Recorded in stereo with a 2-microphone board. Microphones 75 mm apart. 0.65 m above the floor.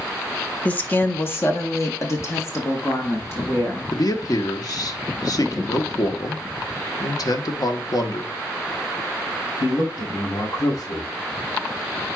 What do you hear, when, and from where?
0.7 s a woman speaking: 20° left (ahead or behind), 0.9 m; by 3.9 s 35° left (ahead or behind), 1.8 m
3.9 s a man speaking: 55° left (ahead or behind), 1.0 m
9.6 s a man speaking: 50° left (ahead or behind), 4.5 m